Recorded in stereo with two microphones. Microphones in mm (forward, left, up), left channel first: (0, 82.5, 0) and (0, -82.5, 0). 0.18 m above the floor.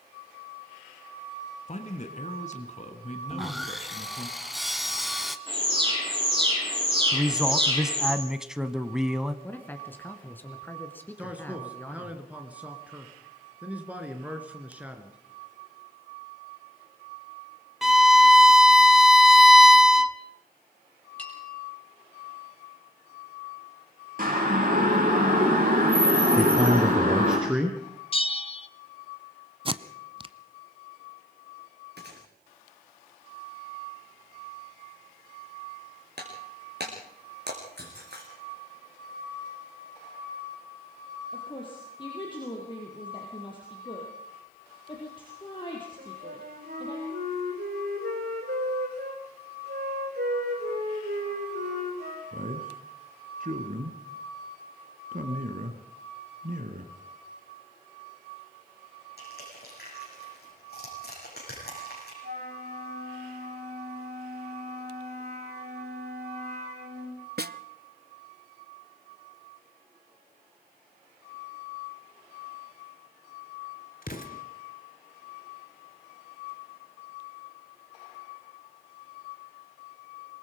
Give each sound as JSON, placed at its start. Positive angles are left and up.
{"t": 1.7, "sound": "a man speaking", "side_deg": 45, "distance_m": 2.5}
{"t": 3.3, "sound": "sawing", "side_deg": 0, "distance_m": 1.2}
{"t": 5.5, "sound": "an alarm", "side_deg": -30, "distance_m": 9.0}
{"t": 7.1, "sound": "a man speaking", "side_deg": -5, "distance_m": 1.1}
{"t": 9.4, "sound": "a man speaking", "side_deg": 10, "distance_m": 2.0}
{"t": 11.2, "sound": "a man speaking", "side_deg": -10, "distance_m": 3.0}
{"t": 17.8, "sound": "a violin", "side_deg": -5, "distance_m": 0.7}
{"t": 21.2, "sound": "a bell", "side_deg": 5, "distance_m": 5.5}
{"t": 24.2, "sound": "a siren", "side_deg": -60, "distance_m": 5.5}
{"t": 26.4, "sound": "a man speaking", "side_deg": -5, "distance_m": 2.5}
{"t": 28.1, "sound": "a bell", "side_deg": 35, "distance_m": 0.7}
{"t": 29.6, "sound": "tape being pulled", "side_deg": -35, "distance_m": 0.8}
{"t": 32.0, "sound": "a gunshot", "side_deg": -90, "distance_m": 5.0}
{"t": 36.2, "sound": "breaking glass", "side_deg": -85, "distance_m": 4.5}
{"t": 41.3, "sound": "a woman speaking", "side_deg": 30, "distance_m": 4.5}
{"t": 46.0, "sound": "a flute", "side_deg": -75, "distance_m": 9.0}
{"t": 52.3, "sound": "a man speaking", "side_deg": -55, "distance_m": 2.5}
{"t": 59.2, "sound": "crushing", "side_deg": 70, "distance_m": 8.5}
{"t": 62.2, "sound": "a flute", "side_deg": -75, "distance_m": 8.5}
{"t": 67.4, "sound": "a snare drum", "side_deg": -75, "distance_m": 0.5}
{"t": 74.0, "sound": "an explosion", "side_deg": 60, "distance_m": 2.0}